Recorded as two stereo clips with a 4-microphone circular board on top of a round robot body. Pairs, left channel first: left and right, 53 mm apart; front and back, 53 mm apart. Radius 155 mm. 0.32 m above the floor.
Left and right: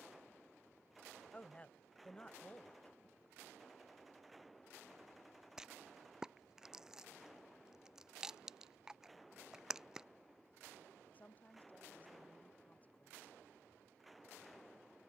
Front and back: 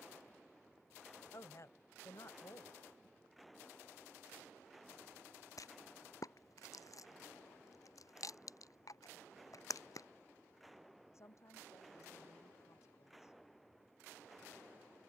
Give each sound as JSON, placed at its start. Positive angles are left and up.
{"t": 1.3, "sound": "a woman speaking", "azimuth_deg": 25}
{"t": 5.6, "sound": "a rattle", "azimuth_deg": -10}
{"t": 11.1, "sound": "a woman speaking", "azimuth_deg": 30}